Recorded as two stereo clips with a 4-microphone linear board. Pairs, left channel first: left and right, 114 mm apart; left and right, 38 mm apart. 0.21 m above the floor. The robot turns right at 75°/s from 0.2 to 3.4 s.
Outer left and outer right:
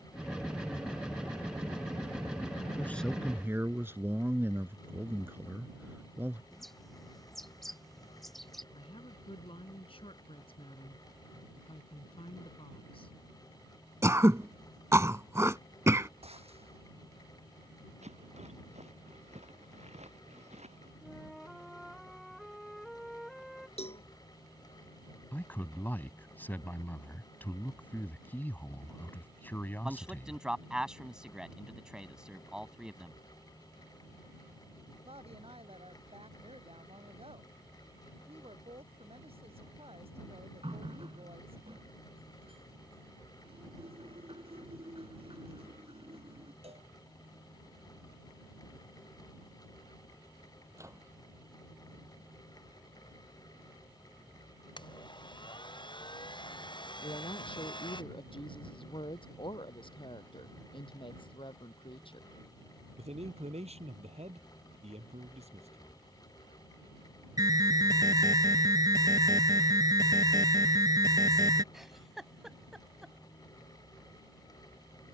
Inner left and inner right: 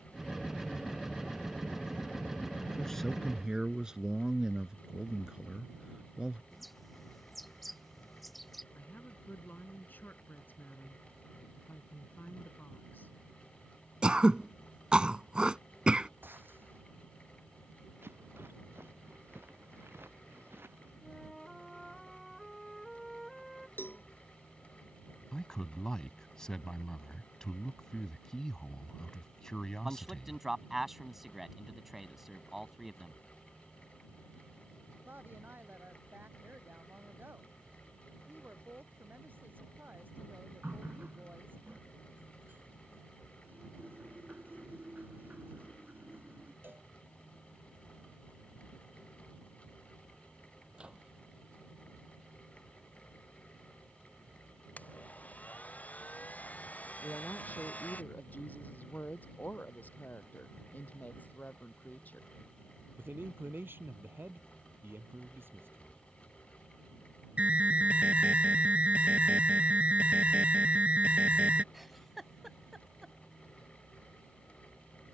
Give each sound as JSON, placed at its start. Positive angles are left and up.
{"t": 2.8, "sound": "a man speaking", "azimuth_deg": 155}
{"t": 6.5, "sound": "a bird", "side_deg": 0}
{"t": 8.8, "sound": "a woman speaking", "side_deg": 55}
{"t": 14.0, "sound": "throat clearing", "side_deg": -25}
{"t": 16.2, "sound": "a gunshot", "side_deg": -65}
{"t": 18.0, "sound": "a rattle", "side_deg": -85}
{"t": 21.0, "sound": "a flute", "side_deg": 0}
{"t": 23.8, "sound": "a cowbell", "side_deg": 65}
{"t": 25.3, "sound": "a man speaking", "side_deg": 15}
{"t": 29.8, "sound": "a man speaking", "side_deg": -5}
{"t": 35.0, "sound": "a woman speaking", "side_deg": -60}
{"t": 40.6, "sound": "a running tap", "side_deg": -60}
{"t": 46.6, "sound": "a cowbell", "side_deg": -65}
{"t": 50.7, "sound": "a microwave", "side_deg": -25}
{"t": 54.8, "sound": "a blender", "side_deg": 45}
{"t": 57.0, "sound": "a woman speaking", "side_deg": 50}
{"t": 63.0, "sound": "a man speaking", "side_deg": -70}
{"t": 67.4, "sound": "an alarm", "side_deg": -35}
{"t": 71.7, "sound": "a giggle", "side_deg": 0}